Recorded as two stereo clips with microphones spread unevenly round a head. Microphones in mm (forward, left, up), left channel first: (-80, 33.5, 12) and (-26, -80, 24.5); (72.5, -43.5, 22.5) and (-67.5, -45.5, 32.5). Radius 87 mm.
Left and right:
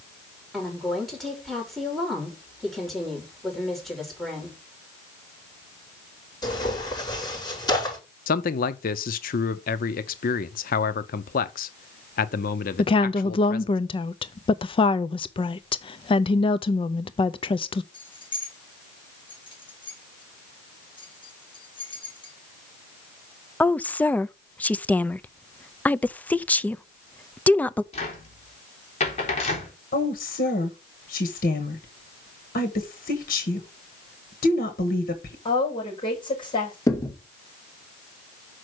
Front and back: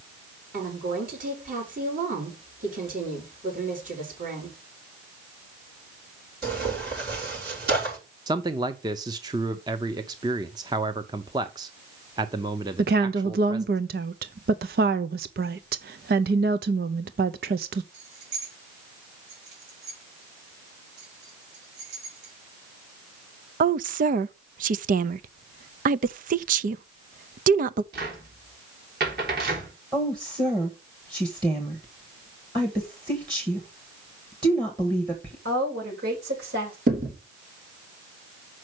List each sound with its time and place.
0.5 s a woman speaking: 160° right, 4.5 m
6.4 s tearing paper: 170° left, 6.5 m
8.3 s a man speaking: 110° left, 0.6 m
12.8 s a woman speaking: 165° left, 0.5 m
17.9 s keys jangling: 165° left, 4.5 m
23.6 s a woman speaking: 165° right, 0.5 m
27.9 s a cupboard door: 145° left, 3.5 m
29.9 s a woman speaking: 115° left, 1.5 m
35.5 s a woman speaking: 170° left, 6 m
36.9 s a thud: straight behind, 2.5 m